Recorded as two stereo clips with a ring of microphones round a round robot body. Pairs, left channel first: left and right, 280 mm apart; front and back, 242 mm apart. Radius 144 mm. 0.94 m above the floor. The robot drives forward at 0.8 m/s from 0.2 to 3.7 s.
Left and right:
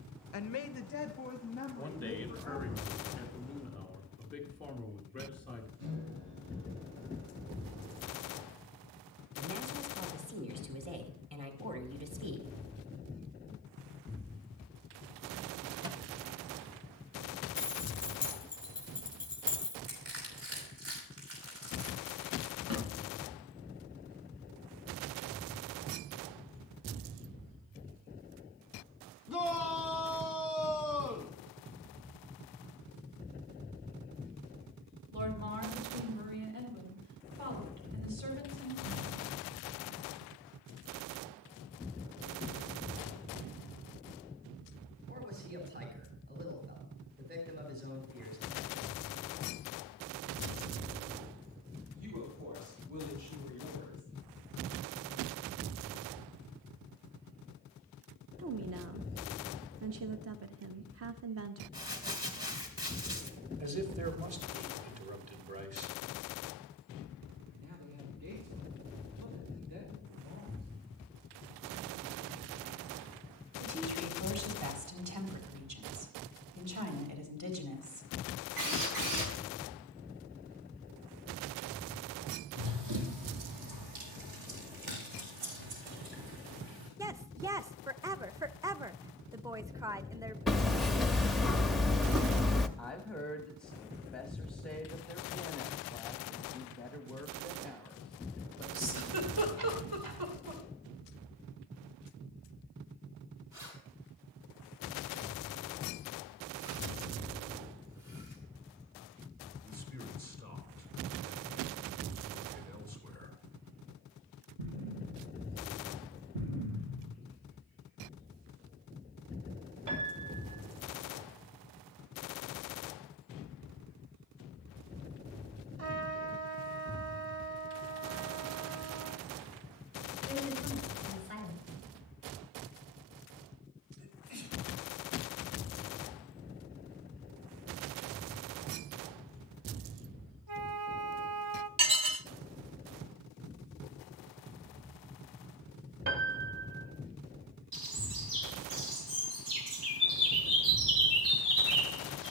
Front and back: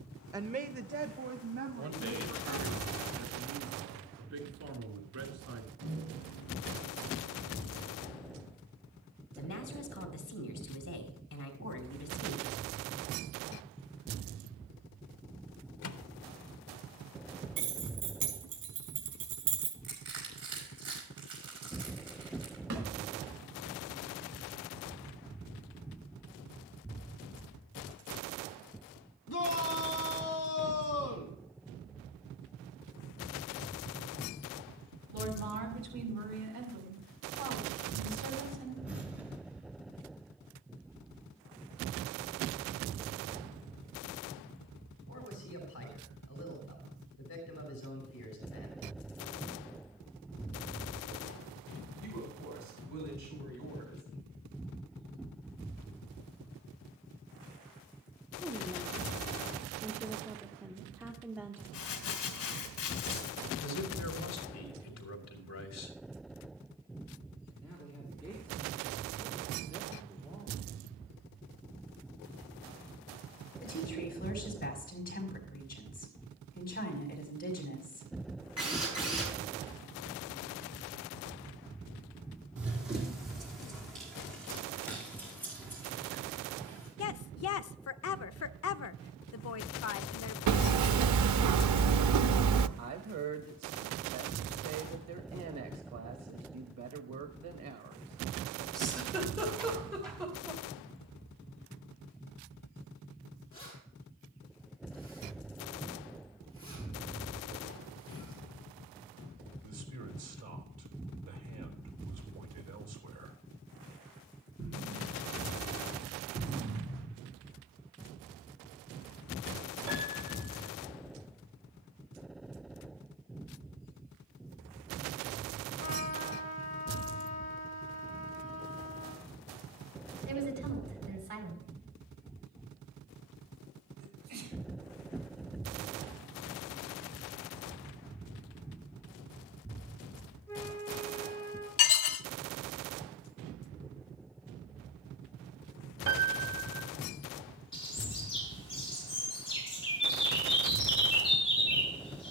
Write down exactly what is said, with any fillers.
and made the dead boy's memory. One day, a big funnel with red sign. The master's called the seniors to his aid, and I order you to speak. Lord Mar between Bury and Edward, followed the servants and Or was he a piker, a little fellow, the victim of his own fears and You, of course, will ensure yours. And she looked up at him, half invented. As if there must be. Interrupted Bryce. Now they have a gate. The tea tree flourishes best in temperate regions. In China, it is indigenous. Yes, yes, forever, forever, the boys cried in their... I've heard that some best to say that their P N X class do better work than ours. The spirit stopped. It was directed elsewhere. There was a tumult and a silence.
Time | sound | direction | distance
0.3 | a woman speaking | 105° left | 0.6 m
1.8 | a man speaking | 170° left | 1.8 m
5.8 | a microwave | 140° right | 6.5 m
9.4 | a woman speaking | 20° right | 2.5 m
15.8 | a microwave | 15° right | 0.7 m
17.6 | keys jangling | 175° right | 4.5 m
19.8 | crushing | 130° right | 5.5 m
22.7 | a snare drum | 160° right | 3.5 m
29.3 | a shout | 5° right | 1.4 m
35.1 | a woman speaking | 145° right | 6 m
38.8 | an explosion | 115° right | 2.5 m
45.1 | a man speaking | 30° right | 3.5 m
51.9 | a woman speaking | 150° right | 6 m
58.4 | a woman speaking | 100° right | 0.7 m
61.7 | crumpling | 15° right | 2 m
63.6 | a man speaking | 25° right | 2.5 m
67.5 | a man speaking | 100° right | 3 m
73.6 | a woman speaking | 60° right | 4.5 m
78.6 | a drill | 105° right | 5.5 m
82.6 | running footsteps | 115° right | 2.0 m
87.0 | a woman speaking | 10° right | 0.5 m
90.5 | hammering | straight behind | 0.6 m
92.8 | a woman speaking | 175° left | 1.1 m
98.7 | a giggle | 100° right | 2.5 m
103.5 | keys jangling | 80° right | 6.5 m
109.6 | a man speaking | 150° right | 3 m
114.6 | an explosion | 95° right | 5 m
119.9 | a piano | 110° right | 3 m
125.8 | a trumpet | 50° right | 1.7 m
130.3 | a woman speaking | 155° right | 6 m
134.0 | a sneeze | 150° right | 6 m
140.5 | a flute | 85° right | 0.9 m
141.8 | dishes clattering | 20° right | 0.5 m
146.1 | a piano | 145° right | 1.3 m
147.7 | a bird | 75° right | 4.5 m